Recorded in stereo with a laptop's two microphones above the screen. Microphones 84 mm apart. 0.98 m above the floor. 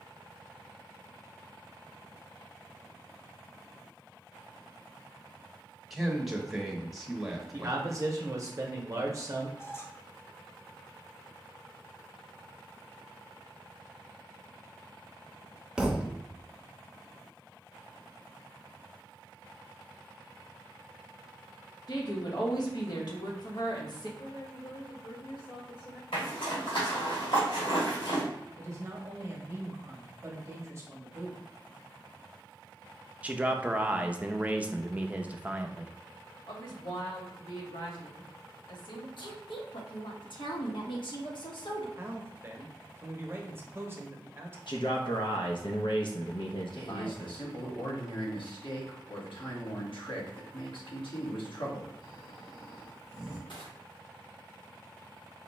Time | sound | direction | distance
5.9 | a man speaking | centre (ahead or behind) | 1.2 m
7.5 | a man speaking | 35° right (ahead or behind) | 0.9 m
9.6 | a squeak | 30° left (ahead or behind) | 0.7 m
15.8 | a thud | 10° right (ahead or behind) | 0.5 m
21.9 | a woman speaking | 55° left (ahead or behind) | 1.0 m
24.2 | a woman speaking | 65° left (ahead or behind) | 2.0 m
26.1 | a zipper | 80° left | 2.0 m
28.6 | a woman speaking | 35° right (ahead or behind) | 0.6 m
33.2 | a man speaking | 15° right (ahead or behind) | 0.6 m
36.5 | a woman speaking | 65° left (ahead or behind) | 1.5 m
39.2 | a woman speaking | 65° left (ahead or behind) | 1.1 m
42.0 | a man speaking | 25° right (ahead or behind) | 0.6 m
44.7 | a man speaking | 65° left (ahead or behind) | 0.6 m
46.7 | a man speaking | 75° left (ahead or behind) | 1.5 m
52.0 | snoring | 50° left (ahead or behind) | 1.7 m
53.5 | crushing | 65° left (ahead or behind) | 1.1 m